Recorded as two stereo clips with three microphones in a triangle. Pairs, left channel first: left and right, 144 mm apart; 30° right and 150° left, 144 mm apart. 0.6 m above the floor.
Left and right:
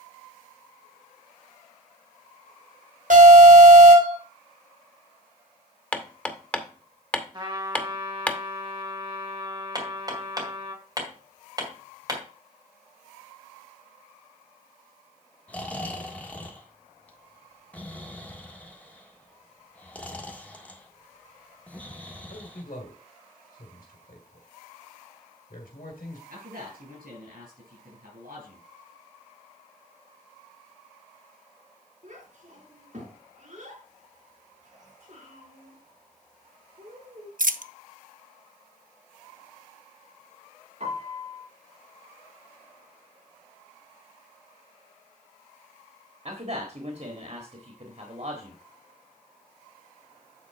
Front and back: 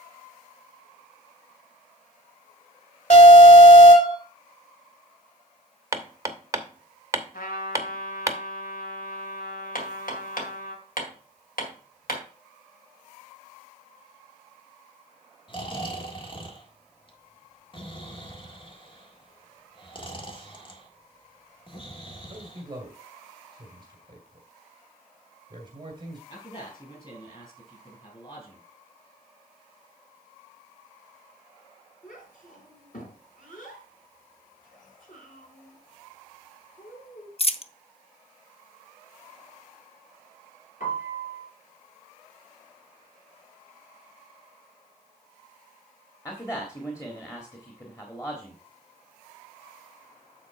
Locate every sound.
3.1 s an alarm: 65° right, 4 m
5.9 s hammering: 155° left, 0.9 m
7.3 s a trumpet: 30° right, 3 m
9.8 s hammering: 25° right, 2.5 m
15.5 s snoring: 10° left, 1.7 m
22.3 s a man speaking: 95° left, 2.5 m
26.3 s a man speaking: 85° right, 5 m
32.0 s a child speaking: 55° right, 5 m
37.4 s a dropped coin: 75° right, 0.6 m
40.8 s a piano: 50° right, 4.5 m
46.2 s a man speaking: 95° right, 1.5 m